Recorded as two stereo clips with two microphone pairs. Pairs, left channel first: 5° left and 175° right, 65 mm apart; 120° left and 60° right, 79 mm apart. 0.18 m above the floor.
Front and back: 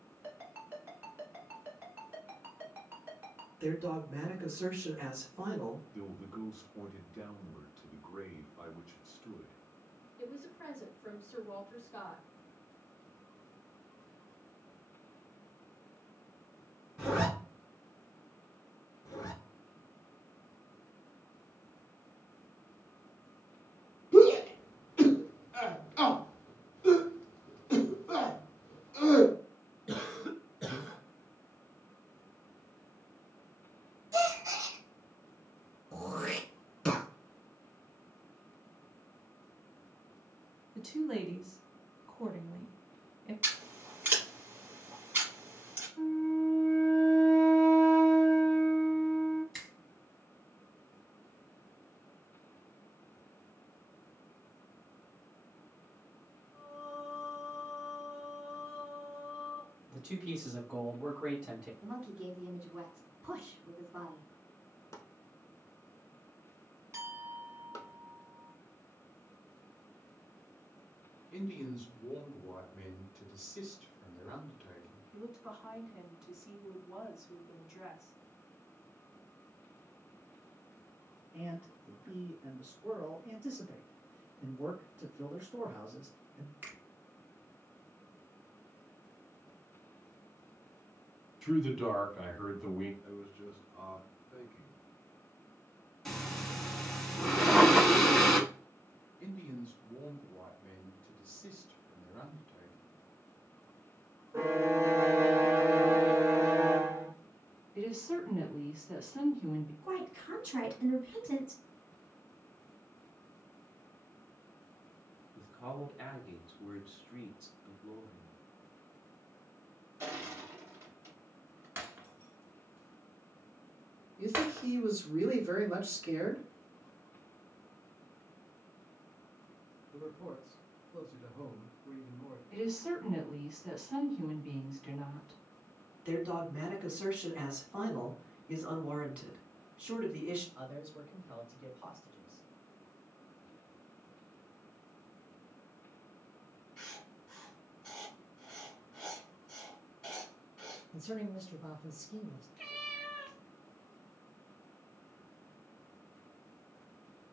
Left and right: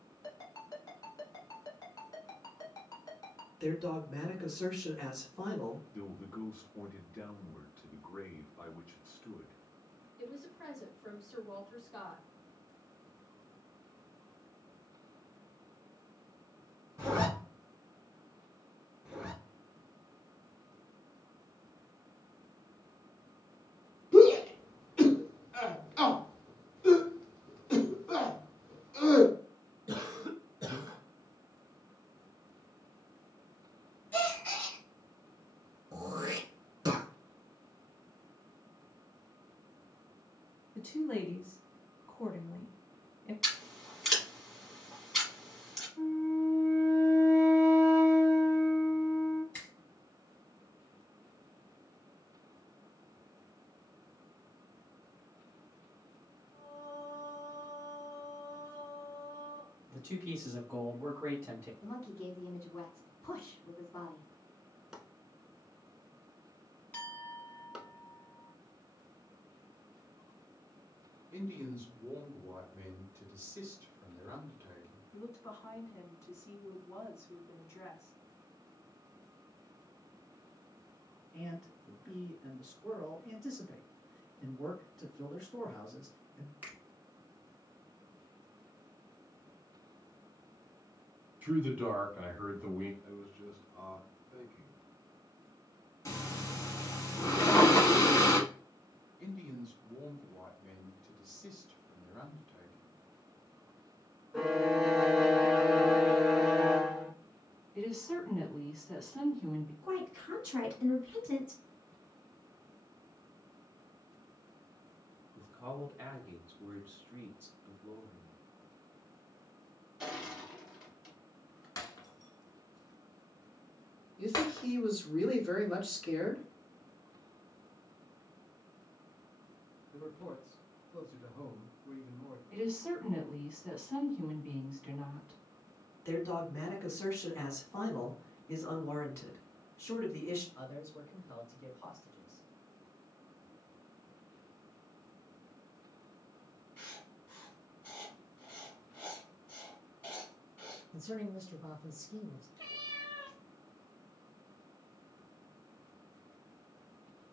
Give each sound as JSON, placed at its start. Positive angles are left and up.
{"t": 0.2, "sound": "a ringtone", "azimuth_deg": 140, "distance_m": 1.1}
{"t": 3.6, "sound": "a man speaking", "azimuth_deg": -145, "distance_m": 2.0}
{"t": 5.9, "sound": "a man speaking", "azimuth_deg": 115, "distance_m": 1.2}
{"t": 10.2, "sound": "a woman speaking", "azimuth_deg": 30, "distance_m": 1.5}
{"t": 17.0, "sound": "a zipper", "azimuth_deg": -100, "distance_m": 1.8}
{"t": 19.1, "sound": "a zipper", "azimuth_deg": 25, "distance_m": 0.5}
{"t": 24.1, "sound": "a shout", "azimuth_deg": 55, "distance_m": 1.3}
{"t": 29.9, "sound": "a cough", "azimuth_deg": -85, "distance_m": 1.8}
{"t": 34.1, "sound": "a gasp", "azimuth_deg": -175, "distance_m": 1.2}
{"t": 35.9, "sound": "throat clearing", "azimuth_deg": -75, "distance_m": 0.9}
{"t": 40.8, "sound": "a woman speaking", "azimuth_deg": 110, "distance_m": 1.0}
{"t": 43.4, "sound": "scissors", "azimuth_deg": -160, "distance_m": 1.0}
{"t": 46.0, "sound": "a flute", "azimuth_deg": 85, "distance_m": 1.3}
{"t": 49.5, "sound": "a finger snap", "azimuth_deg": 100, "distance_m": 1.0}
{"t": 56.5, "sound": "singing", "azimuth_deg": -85, "distance_m": 1.1}
{"t": 59.9, "sound": "a man speaking", "azimuth_deg": -105, "distance_m": 1.3}
{"t": 61.8, "sound": "a woman speaking", "azimuth_deg": 155, "distance_m": 1.8}
{"t": 64.9, "sound": "chopping", "azimuth_deg": 25, "distance_m": 0.7}
{"t": 66.9, "sound": "a clink", "azimuth_deg": -175, "distance_m": 1.4}
{"t": 71.3, "sound": "a man speaking", "azimuth_deg": -90, "distance_m": 1.9}
{"t": 75.1, "sound": "a woman speaking", "azimuth_deg": 110, "distance_m": 1.9}
{"t": 81.3, "sound": "a man speaking", "azimuth_deg": -160, "distance_m": 1.2}
{"t": 86.6, "sound": "a finger snap", "azimuth_deg": -125, "distance_m": 1.2}
{"t": 91.4, "sound": "a man speaking", "azimuth_deg": -95, "distance_m": 1.0}
{"t": 93.0, "sound": "a man speaking", "azimuth_deg": -145, "distance_m": 1.9}
{"t": 96.0, "sound": "breathing", "azimuth_deg": 95, "distance_m": 0.8}
{"t": 97.4, "sound": "a drawer", "azimuth_deg": 125, "distance_m": 0.9}
{"t": 99.2, "sound": "a man speaking", "azimuth_deg": 45, "distance_m": 1.0}
{"t": 104.3, "sound": "a violin", "azimuth_deg": -145, "distance_m": 0.7}
{"t": 107.8, "sound": "a woman speaking", "azimuth_deg": -155, "distance_m": 1.6}
{"t": 109.8, "sound": "a woman speaking", "azimuth_deg": -125, "distance_m": 1.3}
{"t": 115.3, "sound": "a man speaking", "azimuth_deg": -85, "distance_m": 1.6}
{"t": 120.0, "sound": "crushing", "azimuth_deg": -140, "distance_m": 1.8}
{"t": 121.8, "sound": "breaking glass", "azimuth_deg": 140, "distance_m": 1.0}
{"t": 124.2, "sound": "a man speaking", "azimuth_deg": -140, "distance_m": 1.8}
{"t": 129.9, "sound": "a man speaking", "azimuth_deg": 95, "distance_m": 1.7}
{"t": 132.5, "sound": "a woman speaking", "azimuth_deg": -105, "distance_m": 1.2}
{"t": 136.1, "sound": "a man speaking", "azimuth_deg": 135, "distance_m": 1.3}
{"t": 140.6, "sound": "a man speaking", "azimuth_deg": 140, "distance_m": 1.4}
{"t": 146.8, "sound": "writing", "azimuth_deg": 70, "distance_m": 1.4}
{"t": 150.9, "sound": "a man speaking", "azimuth_deg": -75, "distance_m": 1.2}
{"t": 152.6, "sound": "a cat meowing", "azimuth_deg": -90, "distance_m": 1.5}